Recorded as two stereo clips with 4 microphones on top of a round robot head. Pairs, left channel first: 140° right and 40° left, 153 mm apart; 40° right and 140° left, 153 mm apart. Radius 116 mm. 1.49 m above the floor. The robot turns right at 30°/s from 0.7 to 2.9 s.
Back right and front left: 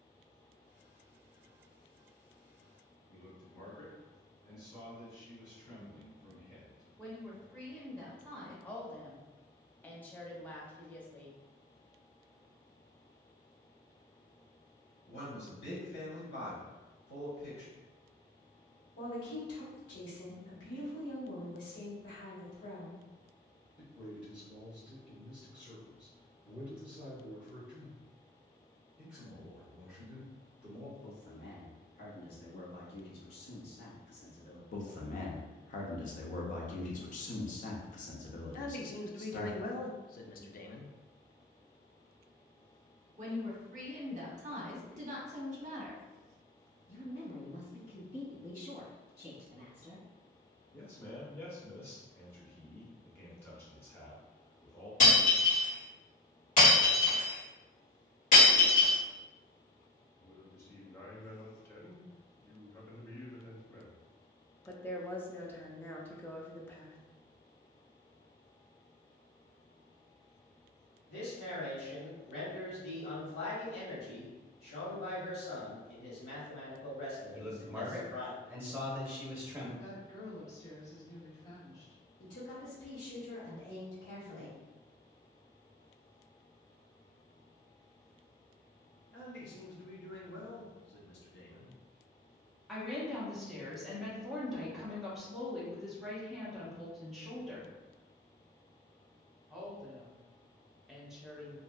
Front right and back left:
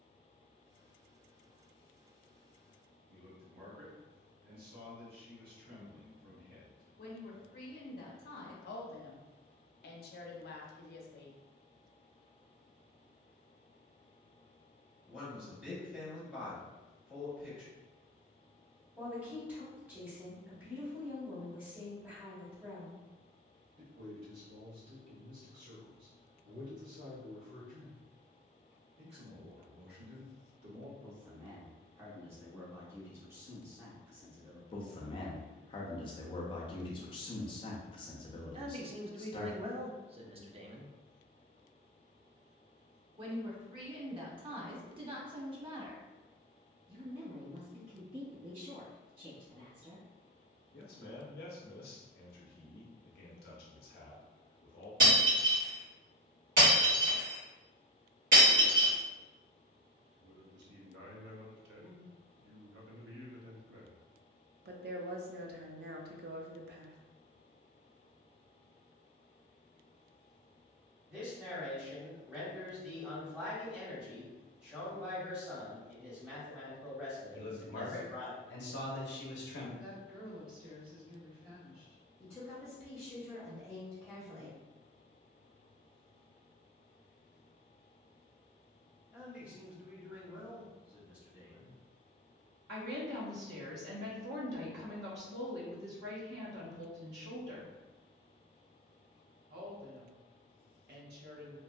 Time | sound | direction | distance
3.1 | a man speaking | 155° left | 1.2 m
7.0 | a woman speaking | 50° right | 0.7 m
8.6 | a woman speaking | 60° right | 0.6 m
15.1 | a man speaking | 130° right | 1.7 m
19.0 | a woman speaking | 140° right | 1.4 m
23.8 | a man speaking | 135° left | 1.3 m
29.0 | a man speaking | 125° left | 1.5 m
31.0 | a man speaking | 145° right | 1.2 m
34.7 | a man speaking | 100° right | 0.6 m
38.5 | a man speaking | 165° right | 0.5 m
43.2 | a woman speaking | 80° left | 1.0 m
46.9 | a woman speaking | 170° left | 1.9 m
50.7 | a man speaking | 65° right | 0.6 m
55.0 | breaking glass | 175° left | 1.7 m
60.1 | a man speaking | 145° left | 0.6 m
64.7 | a woman speaking | 145° left | 0.6 m
71.1 | a man speaking | 135° right | 1.5 m
77.3 | a man speaking | 35° right | 0.8 m
79.8 | a woman speaking | 175° left | 1.6 m
82.2 | a woman speaking | 120° right | 0.9 m
89.1 | a man speaking | 140° right | 0.6 m
92.7 | a woman speaking | 130° left | 0.9 m
99.5 | a woman speaking | 130° left | 0.9 m